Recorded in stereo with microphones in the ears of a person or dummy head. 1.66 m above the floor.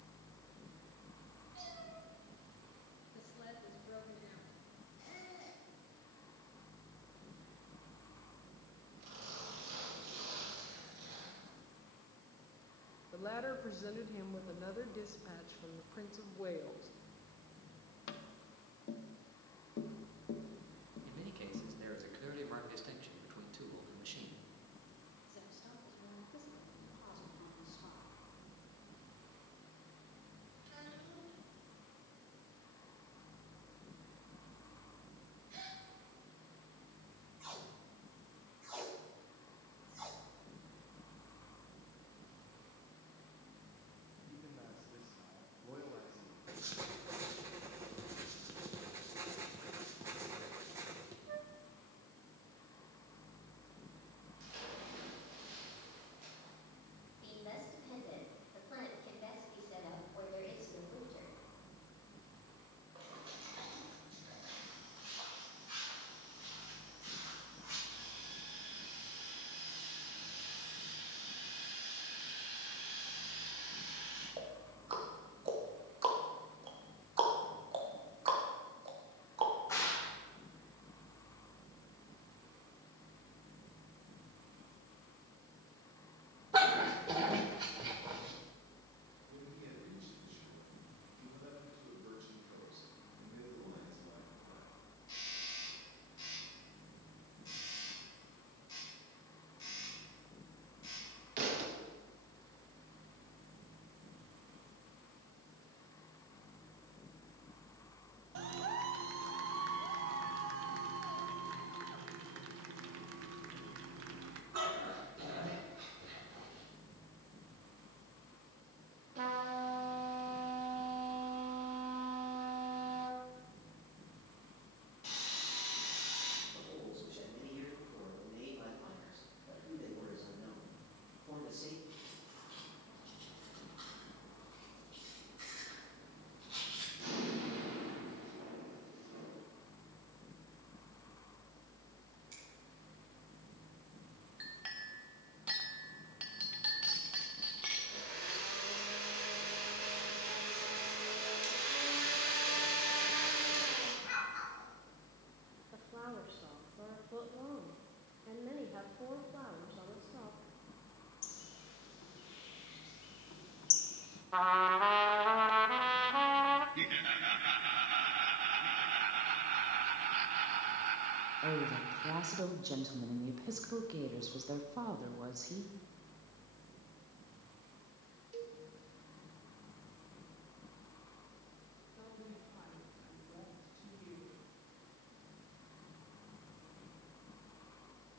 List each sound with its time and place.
1.5 s a cat meowing: 75° right (ahead or behind), 4.5 m
3.1 s a woman speaking: 55° left (ahead or behind), 1.8 m
5.0 s a squeak: 60° left (ahead or behind), 3 m
9.0 s a zipper: 65° right (ahead or behind), 6.5 m
13.1 s a woman speaking: 15° left (ahead or behind), 0.9 m
18.1 s tapping: 55° left (ahead or behind), 0.8 m
21.1 s a man speaking: 85° right, 1.8 m
25.3 s a woman speaking: 80° left, 3 m
30.6 s a child speaking: 75° right (ahead or behind), 3.5 m
35.5 s a gasp: 45° right (ahead or behind), 1.6 m
37.4 s tape being pulled: 10° right (ahead or behind), 1.9 m
44.3 s a man speaking: 5° right (ahead or behind), 1.3 m
46.5 s writing: 15° right (ahead or behind), 1.1 m
51.3 s a flute: 65° right (ahead or behind), 1.0 m
54.4 s a splash: 45° right (ahead or behind), 3 m
57.2 s a woman speaking: 20° left (ahead or behind), 3.5 m
63.0 s a splash: 25° right (ahead or behind), 2.5 m
64.5 s footsteps: 35° right (ahead or behind), 4.5 m; by 67.8 s 15° right (ahead or behind), 6.5 m
67.9 s sawing: 65° right (ahead or behind), 5 m
74.4 s ticking: 30° right (ahead or behind), 1.5 m
79.7 s a gunshot: 10° left (ahead or behind), 2 m
86.5 s a dog barking: 20° right (ahead or behind), 2 m
89.3 s a man speaking: 70° right (ahead or behind), 5.5 m
95.1 s a doorbell: 15° left (ahead or behind), 5.5 m
101.4 s a thud: 45° right (ahead or behind), 2 m
108.3 s a clap: 75° right (ahead or behind), 1.1 m
114.5 s a dog barking: 55° right (ahead or behind), 4 m
119.2 s a trumpet: 40° right (ahead or behind), 1.4 m
125.0 s sawing: 30° left (ahead or behind), 3 m
126.5 s a man speaking: 15° right (ahead or behind), 4 m
131.8 s cutlery clinking: 30° right (ahead or behind), 6.5 m
137.0 s an explosion: 65° right (ahead or behind), 5.5 m
142.3 s a finger snap: 50° right (ahead or behind), 4 m
144.4 s a clink: 5° right (ahead or behind), 1.3 m
147.8 s a blender: 50° right (ahead or behind), 2 m
154.0 s an explosion: 80° left, 1.8 m
155.7 s a woman speaking: 15° right (ahead or behind), 0.8 m
161.2 s a bird: 80° left, 1.3 m
164.3 s a trumpet: centre (ahead or behind), 0.9 m
166.8 s laughter: 40° right (ahead or behind), 0.6 m
171.4 s a woman speaking: 20° right (ahead or behind), 0.7 m
178.3 s a cowbell: 35° right (ahead or behind), 1.8 m
182.0 s a woman speaking: 10° left (ahead or behind), 3 m